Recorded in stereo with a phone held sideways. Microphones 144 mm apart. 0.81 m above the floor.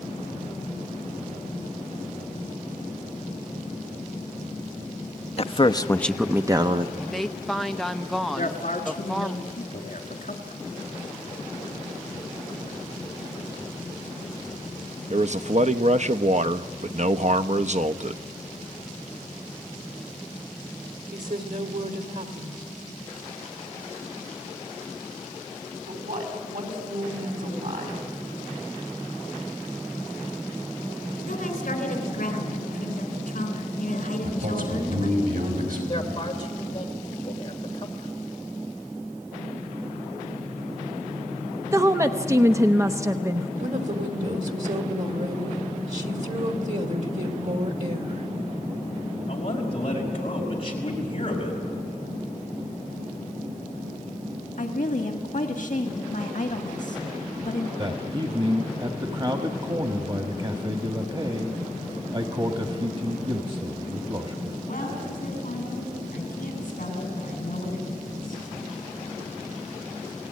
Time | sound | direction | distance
5.4 | a man speaking | 45° left (ahead or behind) | 0.8 m
7.0 | a woman speaking | centre (ahead or behind) | 0.6 m
8.4 | a man speaking | 65° left (ahead or behind) | 2 m
15.1 | a man speaking | 55° right (ahead or behind) | 0.5 m
21.1 | a woman speaking | 65° right (ahead or behind) | 2.5 m
25.9 | a woman speaking | 85° right | 5.5 m
31.3 | a woman speaking | 70° left (ahead or behind) | 3.5 m
34.2 | a man speaking | 80° right | 5 m
35.9 | a man speaking | 30° left (ahead or behind) | 3 m
41.7 | a woman speaking | 20° right (ahead or behind) | 0.8 m
43.6 | a woman speaking | 55° right (ahead or behind) | 1.9 m
49.3 | a man speaking | 40° left (ahead or behind) | 5 m
54.6 | a woman speaking | 65° left (ahead or behind) | 1.5 m
57.8 | a man speaking | 35° right (ahead or behind) | 1.3 m
64.7 | a woman speaking | 65° left (ahead or behind) | 8.5 m